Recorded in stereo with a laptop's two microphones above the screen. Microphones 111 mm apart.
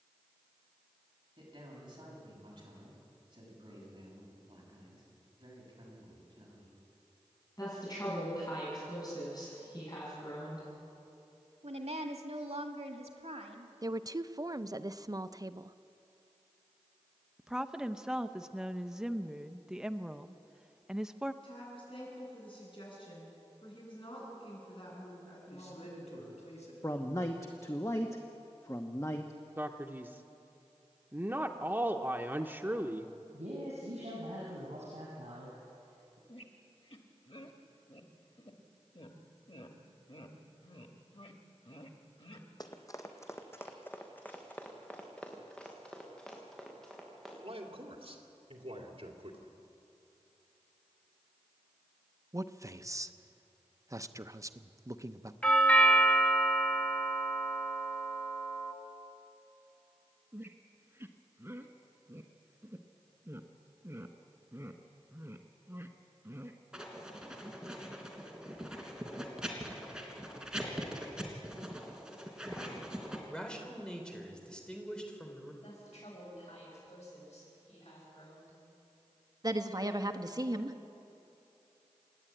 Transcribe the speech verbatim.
"It down beside me, my child," said the grave man with the black eyes, very tranquil of tone. "That's the trouble with high explosives," he half groaned. "When a man is no longer in his prime." There were two forms at this small table. The prophet himself is known as Zimrud, the Emerald, and his four... Tab was thankful for the suggestion, for he was not looking for that move at the he moment. He slid into her place at... From night to light, from night... Socrates. Not all ion, surely. Yes, you shall have the lost half power. Why, of course, inquired Joe quickly. What face? Asked her husband, looking about. Rational nature is distinguished from the... That's the trouble with high explosives, he half groaned. That is, if I ever happen to see him.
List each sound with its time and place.
1.4 s a man speaking: 40° right (ahead or behind), 7.5 m
7.6 s a woman speaking: 35° left (ahead or behind), 7 m
11.6 s a woman speaking: 70° right (ahead or behind), 2 m
13.8 s a woman speaking: 35° right (ahead or behind), 0.5 m
17.4 s a woman speaking: 5° right (ahead or behind), 0.7 m
21.4 s a woman speaking: 50° left (ahead or behind), 9.5 m
25.5 s a man speaking: 80° left, 6 m
26.8 s a man speaking: 30° left (ahead or behind), 1.1 m
29.6 s a man speaking: 15° right (ahead or behind), 0.6 m
33.3 s a man speaking: 80° right, 6 m
36.3 s a squeak: 55° left (ahead or behind), 1.4 m
42.6 s running footsteps: 35° left (ahead or behind), 1.9 m; by 47.3 s 5° left (ahead or behind), 6.5 m
47.4 s a man speaking: 60° right (ahead or behind), 3 m
52.3 s a man speaking: 30° right (ahead or behind), 0.7 m
55.4 s a doorbell: 10° left (ahead or behind), 2 m
60.3 s a squeak: 20° right (ahead or behind), 1.4 m
66.7 s writing: 5° right (ahead or behind), 3 m
73.3 s a man speaking: 10° left (ahead or behind), 3 m
75.6 s a woman speaking: 80° left, 5.5 m
79.4 s a woman speaking: 35° right (ahead or behind), 1.3 m